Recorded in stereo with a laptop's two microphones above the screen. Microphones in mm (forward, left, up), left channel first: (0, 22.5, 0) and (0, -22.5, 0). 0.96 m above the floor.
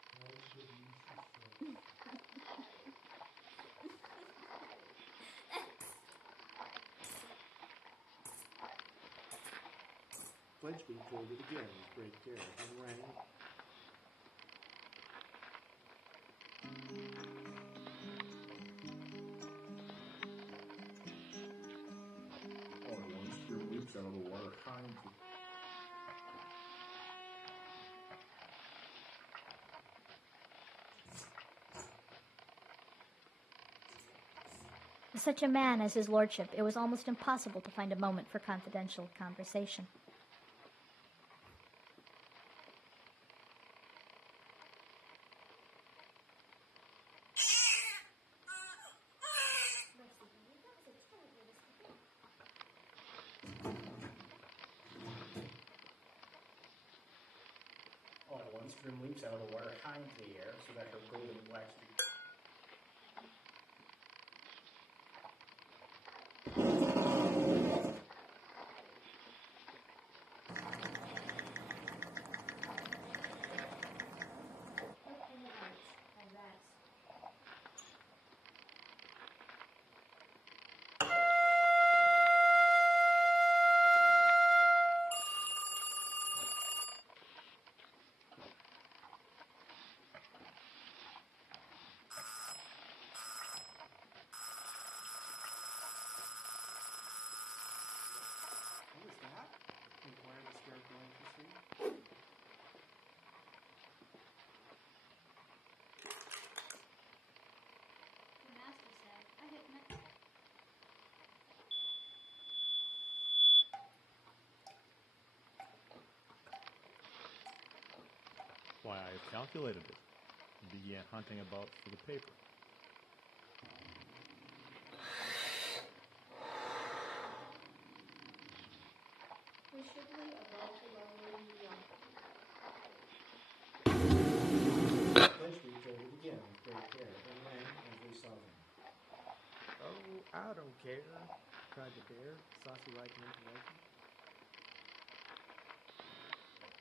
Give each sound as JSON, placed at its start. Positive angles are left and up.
{"t": 0.1, "sound": "a man speaking", "side_deg": 30, "distance_m": 6.5}
{"t": 1.6, "sound": "a giggle", "side_deg": -5, "distance_m": 1.3}
{"t": 5.8, "sound": "a dropped coin", "side_deg": 80, "distance_m": 2.5}
{"t": 10.6, "sound": "a man speaking", "side_deg": -45, "distance_m": 2.5}
{"t": 12.2, "sound": "tearing paper", "side_deg": -30, "distance_m": 4.0}
{"t": 16.6, "sound": "a guitar", "side_deg": 70, "distance_m": 1.1}
{"t": 22.8, "sound": "a man speaking", "side_deg": 70, "distance_m": 2.0}
{"t": 25.2, "sound": "a trumpet", "side_deg": 45, "distance_m": 1.9}
{"t": 30.9, "sound": "a cupboard door", "side_deg": 60, "distance_m": 9.0}
{"t": 35.1, "sound": "a woman speaking", "side_deg": -25, "distance_m": 0.7}
{"t": 41.4, "sound": "a whoosh", "side_deg": 45, "distance_m": 8.5}
{"t": 47.4, "sound": "a baby crying", "side_deg": 65, "distance_m": 2.0}
{"t": 49.9, "sound": "a woman speaking", "side_deg": -45, "distance_m": 4.0}
{"t": 53.4, "sound": "a drawer", "side_deg": 60, "distance_m": 1.1}
{"t": 58.3, "sound": "a man speaking", "side_deg": -25, "distance_m": 4.0}
{"t": 62.0, "sound": "dishes clattering", "side_deg": 60, "distance_m": 0.8}
{"t": 66.5, "sound": "tape being pulled", "side_deg": -75, "distance_m": 1.1}
{"t": 70.5, "sound": "typing on a keyboard", "side_deg": -80, "distance_m": 0.7}
{"t": 75.0, "sound": "a woman speaking", "side_deg": 50, "distance_m": 8.0}
{"t": 77.8, "sound": "dishes clattering", "side_deg": -70, "distance_m": 4.0}
{"t": 81.1, "sound": "a flute", "side_deg": 0, "distance_m": 0.7}
{"t": 85.1, "sound": "a phone ringing", "side_deg": 45, "distance_m": 0.6}
{"t": 92.1, "sound": "a doorbell", "side_deg": -10, "distance_m": 0.9}
{"t": 98.9, "sound": "a man speaking", "side_deg": -15, "distance_m": 1.9}
{"t": 101.8, "sound": "a whoosh", "side_deg": 35, "distance_m": 0.7}
{"t": 106.0, "sound": "crushing", "side_deg": -70, "distance_m": 3.0}
{"t": 108.4, "sound": "a woman speaking", "side_deg": 10, "distance_m": 6.5}
{"t": 109.9, "sound": "tapping", "side_deg": 45, "distance_m": 9.5}
{"t": 111.7, "sound": "an explosion", "side_deg": 5, "distance_m": 0.6}
{"t": 113.7, "sound": "dripping", "side_deg": 5, "distance_m": 4.0}
{"t": 118.8, "sound": "a man speaking", "side_deg": 65, "distance_m": 0.6}
{"t": 123.6, "sound": "breathing", "side_deg": -15, "distance_m": 5.0}
{"t": 129.7, "sound": "a woman speaking", "side_deg": -35, "distance_m": 4.5}
{"t": 133.9, "sound": "breathing", "side_deg": -10, "distance_m": 0.9}
{"t": 135.4, "sound": "a man speaking", "side_deg": 10, "distance_m": 4.5}
{"t": 139.8, "sound": "a man speaking", "side_deg": -15, "distance_m": 0.9}